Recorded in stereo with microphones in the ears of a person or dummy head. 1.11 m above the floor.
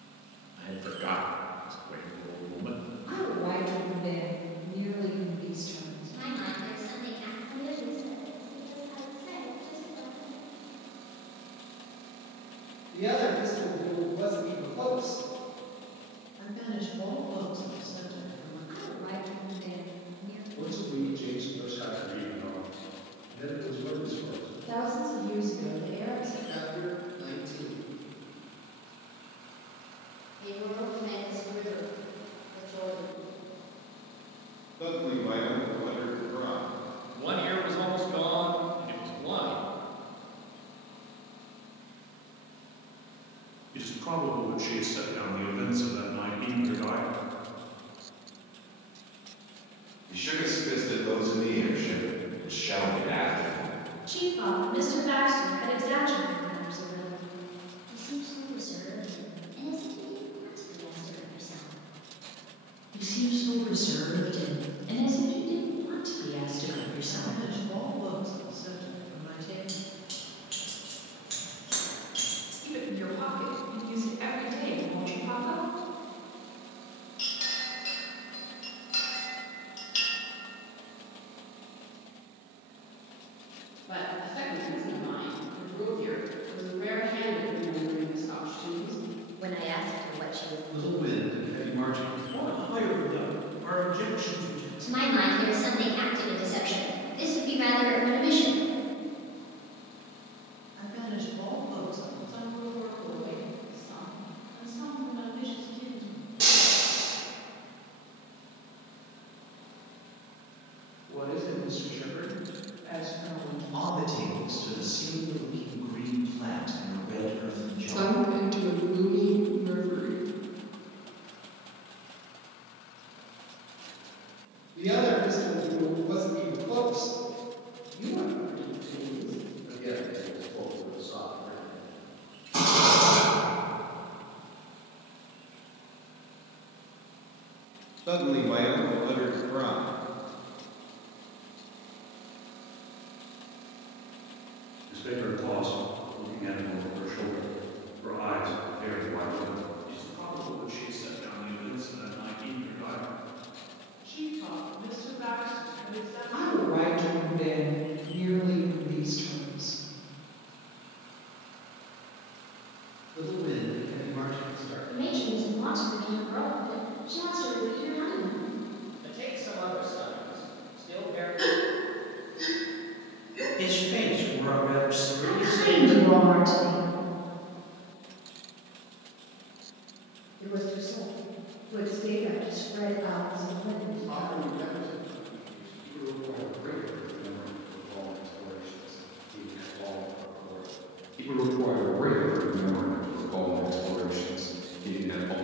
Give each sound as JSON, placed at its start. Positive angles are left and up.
{"t": 0.6, "sound": "a man speaking", "side_deg": -50, "distance_m": 0.5}
{"t": 3.1, "sound": "a woman speaking", "side_deg": 25, "distance_m": 1.6}
{"t": 6.0, "sound": "a woman speaking", "side_deg": -40, "distance_m": 1.5}
{"t": 7.5, "sound": "a woman speaking", "side_deg": 20, "distance_m": 2.0}
{"t": 12.9, "sound": "a woman speaking", "side_deg": 0, "distance_m": 1.8}
{"t": 16.4, "sound": "a woman speaking", "side_deg": 30, "distance_m": 0.8}
{"t": 18.7, "sound": "a woman speaking", "side_deg": -70, "distance_m": 0.8}
{"t": 20.5, "sound": "a man speaking", "side_deg": 50, "distance_m": 2.0}
{"t": 24.7, "sound": "a woman speaking", "side_deg": -30, "distance_m": 0.7}
{"t": 26.5, "sound": "a man speaking", "side_deg": 45, "distance_m": 1.0}
{"t": 30.4, "sound": "a woman speaking", "side_deg": 80, "distance_m": 1.0}
{"t": 34.8, "sound": "a man speaking", "side_deg": 10, "distance_m": 0.7}
{"t": 37.1, "sound": "a man speaking", "side_deg": -65, "distance_m": 0.7}
{"t": 43.7, "sound": "a man speaking", "side_deg": -20, "distance_m": 0.5}
{"t": 50.1, "sound": "a man speaking", "side_deg": 15, "distance_m": 1.8}
{"t": 54.1, "sound": "a woman speaking", "side_deg": -40, "distance_m": 1.0}
{"t": 57.9, "sound": "a woman speaking", "side_deg": 35, "distance_m": 1.2}
{"t": 62.9, "sound": "a woman speaking", "side_deg": 60, "distance_m": 0.7}
{"t": 67.1, "sound": "a woman speaking", "side_deg": -30, "distance_m": 0.8}
{"t": 69.7, "sound": "keys jangling", "side_deg": 0, "distance_m": 0.9}
{"t": 72.6, "sound": "a woman speaking", "side_deg": -65, "distance_m": 1.0}
{"t": 77.2, "sound": "a clink", "side_deg": 45, "distance_m": 0.7}
{"t": 83.9, "sound": "a woman speaking", "side_deg": 25, "distance_m": 0.6}
{"t": 89.4, "sound": "a woman speaking", "side_deg": -50, "distance_m": 0.6}
{"t": 90.7, "sound": "a man speaking", "side_deg": -90, "distance_m": 0.8}
{"t": 92.3, "sound": "a man speaking", "side_deg": 70, "distance_m": 0.9}
{"t": 94.8, "sound": "a woman speaking", "side_deg": 50, "distance_m": 1.4}
{"t": 100.8, "sound": "a woman speaking", "side_deg": -50, "distance_m": 1.1}
{"t": 102.3, "sound": "a woman speaking", "side_deg": -25, "distance_m": 1.4}
{"t": 106.4, "sound": "frying", "side_deg": -60, "distance_m": 0.9}
{"t": 111.1, "sound": "a woman speaking", "side_deg": 0, "distance_m": 1.9}
{"t": 113.7, "sound": "a man speaking", "side_deg": 40, "distance_m": 1.2}
{"t": 117.9, "sound": "a woman speaking", "side_deg": -25, "distance_m": 0.6}
{"t": 124.8, "sound": "a woman speaking", "side_deg": -55, "distance_m": 0.8}
{"t": 127.9, "sound": "a woman speaking", "side_deg": 50, "distance_m": 1.0}
{"t": 129.7, "sound": "a man speaking", "side_deg": 65, "distance_m": 1.2}
{"t": 132.5, "sound": "a rattle", "side_deg": -30, "distance_m": 1.6}
{"t": 138.1, "sound": "a man speaking", "side_deg": -20, "distance_m": 0.5}
{"t": 144.9, "sound": "a man speaking", "side_deg": -65, "distance_m": 1.2}
{"t": 149.9, "sound": "a man speaking", "side_deg": 50, "distance_m": 1.8}
{"t": 154.0, "sound": "a woman speaking", "side_deg": 70, "distance_m": 1.6}
{"t": 156.3, "sound": "a woman speaking", "side_deg": 45, "distance_m": 0.9}
{"t": 163.1, "sound": "a man speaking", "side_deg": 15, "distance_m": 1.3}
{"t": 164.9, "sound": "a woman speaking", "side_deg": 35, "distance_m": 0.7}
{"t": 169.0, "sound": "a man speaking", "side_deg": -20, "distance_m": 0.8}
{"t": 171.4, "sound": "a gasp", "side_deg": 5, "distance_m": 0.6}
{"t": 173.6, "sound": "a man speaking", "side_deg": 40, "distance_m": 0.8}
{"t": 175.2, "sound": "a woman speaking", "side_deg": -60, "distance_m": 1.1}
{"t": 180.4, "sound": "a woman speaking", "side_deg": 70, "distance_m": 0.6}
{"t": 183.9, "sound": "a man speaking", "side_deg": 0, "distance_m": 1.6}
{"t": 185.8, "sound": "a man speaking", "side_deg": 25, "distance_m": 1.5}
{"t": 191.2, "sound": "a man speaking", "side_deg": 15, "distance_m": 0.6}